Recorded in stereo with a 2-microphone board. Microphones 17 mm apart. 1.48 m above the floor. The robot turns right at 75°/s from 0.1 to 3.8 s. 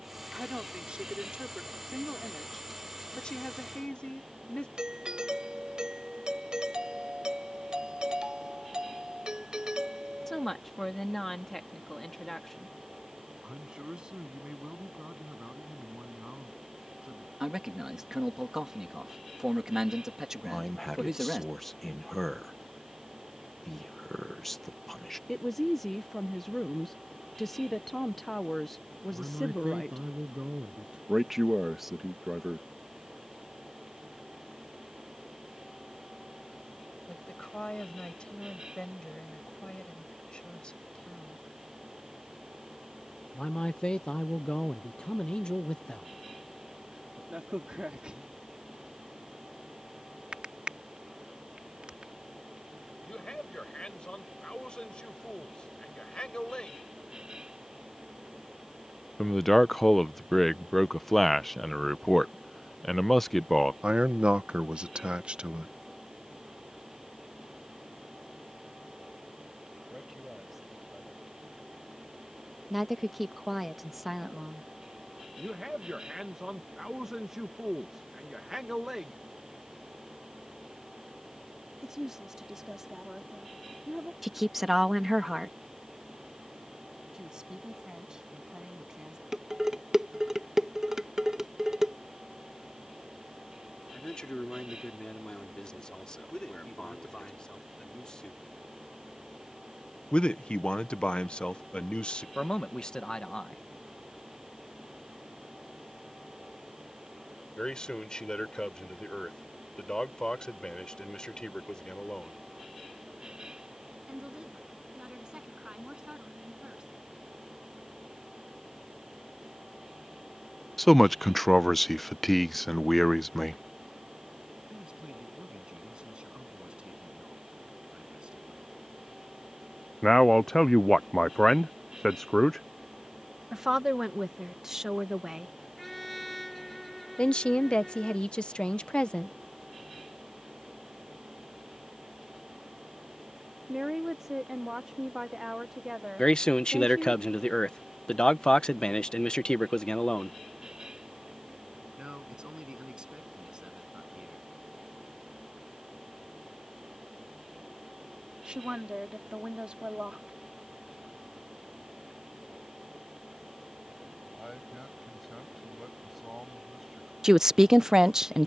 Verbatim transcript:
I don't think she could interpret a single image, but she has a hazy, mis- So much for the non-technical introduction. I'm sure, sir, you may well be proud to have outed him in one round. I recognized Colonel Polkovnikov, former commandant of Petrograd, I'm for whose arrest. Source in her. Be hers the punishment. It was easy from his rooms to see that Tom Towers was a Sybarite. I will go. Right you are, city driver. Like the cry of an itinerant vendor in a quiet and picturesque town. By my faith, I will go and become an angel with them. Knuckle crack. You have your hands on thousands, you fools, and you hang a leg. From the dark hull of the brig broke a flash and a report, and a musket ball. Iron knocker was attached to it. Right you are, city brother. Neither could keep quiet and silent long. You have your hands on thousands, you fools, and you hang a leg. It's useless to discuss that, Arthur. You have a... She keeps it all in her heart. She would speak in French, and Cunning would translate. I venture to remind the good man of my own business also. With it, he wanted to buy himself a new suit. With it, he wanted to buy himself a new suit. For a moment, we stood eye to eye. Very soon, she led her cubs into the earth. The dog Fox had vanished, and Mister Tebrick was again alone. And the little one, he uttered a second cry, more startling than the first. So much controversy fatigues and wearies me. Who has played the organ, Judy, since your uncle was taken ill? I asked at length. Now I'll tell you what, my friend, said Scrooge. Her father went with her to show her the way. Then she and Betsy had each a strange present. Mary would sit and watch me by the hour together. Very soon she then led her she cubs into the earth. The dog Fox had vanished, and Mister Tebrick was again alone. No, it's only the unexpectedness of it up here. She wondered if the windows were locked. I can't consent to let the psalm of Mister She would speak in French and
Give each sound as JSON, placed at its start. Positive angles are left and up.
{"t": 0.3, "sound": "a woman speaking", "azimuth_deg": -160}
{"t": 4.8, "sound": "a doorbell", "side_deg": -40}
{"t": 10.3, "sound": "a woman speaking", "side_deg": 10}
{"t": 13.4, "sound": "a man speaking", "side_deg": -60}
{"t": 17.4, "sound": "a man speaking", "side_deg": -35}
{"t": 20.4, "sound": "a man speaking", "side_deg": 20}
{"t": 25.3, "sound": "a woman speaking", "side_deg": 20}
{"t": 29.1, "sound": "a man speaking", "side_deg": -90}
{"t": 31.1, "sound": "a man speaking", "side_deg": -5}
{"t": 37.1, "sound": "a woman speaking", "side_deg": 70}
{"t": 43.3, "sound": "a man speaking", "side_deg": 60}
{"t": 47.3, "sound": "a crack", "side_deg": -70}
{"t": 53.0, "sound": "a man speaking", "side_deg": 65}
{"t": 59.2, "sound": "a man speaking", "side_deg": 20}
{"t": 63.8, "sound": "a man speaking", "side_deg": -75}
{"t": 69.9, "sound": "a man speaking", "side_deg": -5}
{"t": 72.7, "sound": "a woman speaking", "side_deg": -10}
{"t": 75.4, "sound": "a man speaking", "side_deg": -30}
{"t": 81.8, "sound": "a woman speaking", "side_deg": -20}
{"t": 84.2, "sound": "a woman speaking", "side_deg": -20}
{"t": 87.1, "sound": "a woman speaking", "side_deg": -35}
{"t": 89.3, "sound": "dishes clattering", "side_deg": -30}
{"t": 93.9, "sound": "a man speaking", "side_deg": 55}
{"t": 96.3, "sound": "a man speaking", "side_deg": 55}
{"t": 100.1, "sound": "a man speaking", "side_deg": 75}
{"t": 102.3, "sound": "a man speaking", "side_deg": 55}
{"t": 107.6, "sound": "a man speaking", "side_deg": 45}
{"t": 114.1, "sound": "a woman speaking", "side_deg": -45}
{"t": 120.8, "sound": "a man speaking", "side_deg": 5}
{"t": 124.7, "sound": "a man speaking", "side_deg": -75}
{"t": 130.0, "sound": "a man speaking", "side_deg": 30}
{"t": 133.5, "sound": "a woman speaking", "side_deg": -20}
{"t": 135.8, "sound": "a trumpet", "side_deg": 10}
{"t": 137.2, "sound": "a woman speaking", "side_deg": 65}
{"t": 143.7, "sound": "a woman speaking", "side_deg": -20}
{"t": 146.2, "sound": "a man speaking", "side_deg": 60}
{"t": 152.0, "sound": "a man speaking", "side_deg": -60}
{"t": 158.4, "sound": "a woman speaking", "side_deg": -60}
{"t": 164.3, "sound": "a man speaking", "side_deg": 5}
{"t": 167.2, "sound": "a woman speaking", "side_deg": -40}